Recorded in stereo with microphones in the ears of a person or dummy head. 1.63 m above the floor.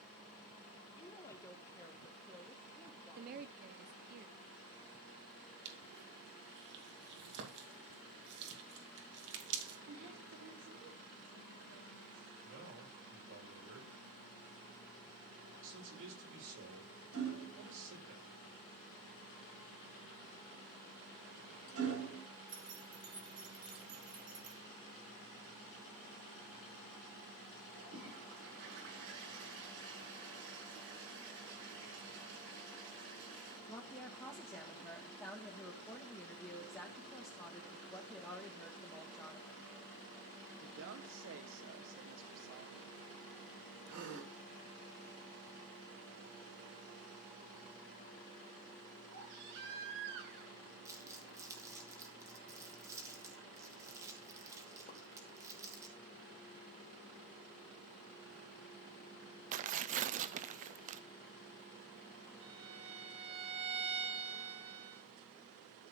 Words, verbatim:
You know I don't care for clothes. The married pair is here. No, Father. Since it is to be so, let's sit down. Lapierre cross-examined her and found that her report of the interview exactly corresponded with what he had already heard from old Jonathan. You don't say so, said Mister Sullivan.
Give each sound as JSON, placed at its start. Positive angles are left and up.
{"t": 1.0, "sound": "a woman speaking", "side_deg": 25, "distance_m": 1.5}
{"t": 3.1, "sound": "a woman speaking", "side_deg": -45, "distance_m": 0.7}
{"t": 5.7, "sound": "crushing", "side_deg": -60, "distance_m": 2.5}
{"t": 9.9, "sound": "a woman speaking", "side_deg": -85, "distance_m": 4.0}
{"t": 12.4, "sound": "a man speaking", "side_deg": -75, "distance_m": 7.0}
{"t": 17.1, "sound": "hammering", "side_deg": -80, "distance_m": 7.0}
{"t": 22.5, "sound": "keys jangling", "side_deg": -25, "distance_m": 1.8}
{"t": 27.7, "sound": "a toilet flushing", "side_deg": -60, "distance_m": 7.0}
{"t": 33.7, "sound": "a woman speaking", "side_deg": 15, "distance_m": 1.3}
{"t": 40.6, "sound": "a woman speaking", "side_deg": -65, "distance_m": 1.1}
{"t": 43.9, "sound": "a gasp", "side_deg": -55, "distance_m": 2.0}
{"t": 49.1, "sound": "a baby crying", "side_deg": -60, "distance_m": 8.5}
{"t": 50.9, "sound": "crumpling", "side_deg": -15, "distance_m": 1.9}
{"t": 54.9, "sound": "a pop", "side_deg": 40, "distance_m": 2.5}
{"t": 59.5, "sound": "tearing paper", "side_deg": -40, "distance_m": 0.5}
{"t": 62.4, "sound": "a violin", "side_deg": -30, "distance_m": 1.1}